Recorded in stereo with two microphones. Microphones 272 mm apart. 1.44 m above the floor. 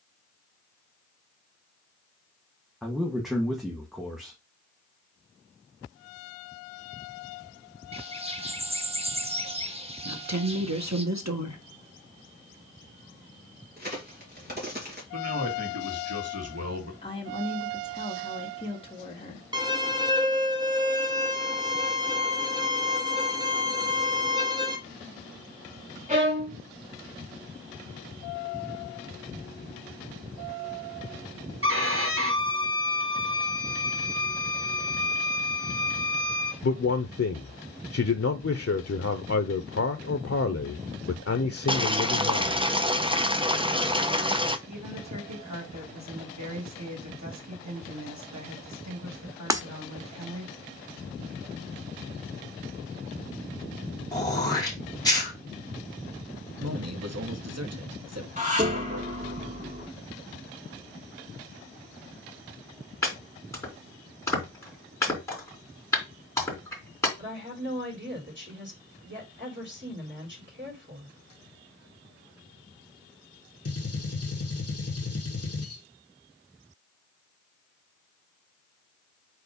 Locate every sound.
2.8 s a man speaking: centre (ahead or behind), 1.3 m
7.9 s a bird: 20° right (ahead or behind), 0.8 m
10.1 s a woman speaking: 75° right (ahead or behind), 1.3 m
13.8 s a crack: 35° right (ahead or behind), 2.5 m
15.1 s a man speaking: 65° right (ahead or behind), 1.8 m
17.0 s a woman speaking: 20° left (ahead or behind), 3 m
19.5 s a violin: 15° right (ahead or behind), 1.0 m
26.1 s a violin: 25° right (ahead or behind), 2.5 m
31.6 s a violin: 50° right (ahead or behind), 1.0 m
36.6 s a man speaking: 60° left (ahead or behind), 0.6 m
41.7 s boiling: 20° right (ahead or behind), 0.7 m
44.7 s a woman speaking: 80° right, 2.5 m
49.5 s breaking glass: 10° right (ahead or behind), 1.1 m
54.1 s throat clearing: 15° left (ahead or behind), 3 m
56.6 s a man speaking: 65° right (ahead or behind), 1.4 m
58.4 s dishes clattering: 25° right (ahead or behind), 2 m
63.0 s chopping: 10° left (ahead or behind), 3.5 m
67.2 s a woman speaking: 45° right (ahead or behind), 3.5 m
73.7 s a gunshot: 60° left (ahead or behind), 1.6 m